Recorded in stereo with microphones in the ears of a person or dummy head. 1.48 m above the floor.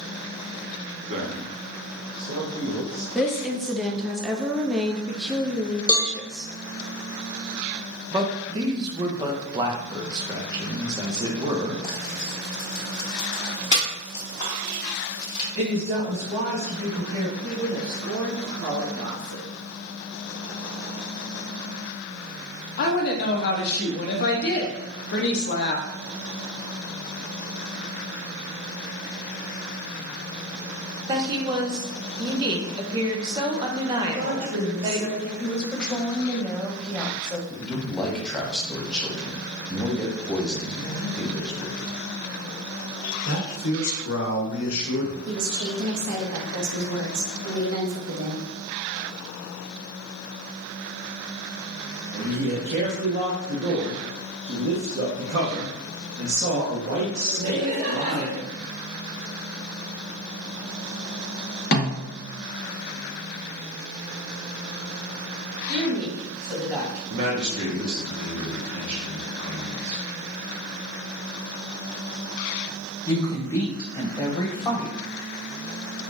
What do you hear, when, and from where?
1.1 s a man speaking: 40° right (ahead or behind), 0.8 m; by 3.0 s 75° right (ahead or behind), 2.5 m
3.1 s a woman speaking: centre (ahead or behind), 0.6 m
5.9 s a cowbell: 15° left (ahead or behind), 0.5 m
8.1 s a man speaking: 20° right (ahead or behind), 0.8 m
11.8 s frying: 25° left (ahead or behind), 1.4 m
15.6 s a woman speaking: 35° right (ahead or behind), 1.7 m
17.4 s a woman speaking: 60° right (ahead or behind), 1.0 m
22.8 s a woman speaking: 55° left (ahead or behind), 0.6 m
31.1 s a woman speaking: 20° right (ahead or behind), 0.7 m
34.1 s a woman speaking: 80° right, 2 m
35.4 s a woman speaking: 5° left (ahead or behind), 0.8 m
37.5 s a man speaking: centre (ahead or behind), 0.9 m
43.2 s a man speaking: 80° left, 1.5 m
45.3 s a woman speaking: 85° right, 1.1 m
52.1 s a man speaking: 55° right (ahead or behind), 0.7 m
57.3 s laughter: 45° right (ahead or behind), 0.8 m
61.7 s a snare drum: 50° left (ahead or behind), 1.2 m
65.7 s a woman speaking: centre (ahead or behind), 2.5 m
67.1 s a man speaking: 55° right (ahead or behind), 1.1 m
73.1 s a woman speaking: 20° left (ahead or behind), 0.8 m